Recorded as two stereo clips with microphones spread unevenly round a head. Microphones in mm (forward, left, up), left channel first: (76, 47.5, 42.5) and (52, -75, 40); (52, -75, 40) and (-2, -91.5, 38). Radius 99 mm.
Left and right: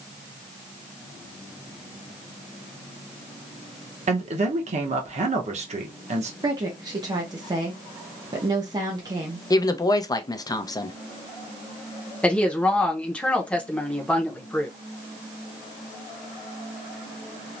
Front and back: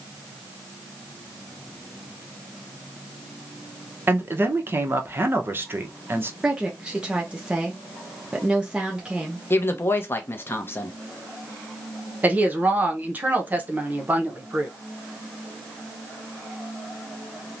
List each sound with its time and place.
4.1 s a man speaking: 115° right, 0.8 m
6.4 s a woman speaking: 100° right, 0.8 m
9.5 s a woman speaking: 35° left, 0.6 m
12.2 s a woman speaking: 155° left, 0.6 m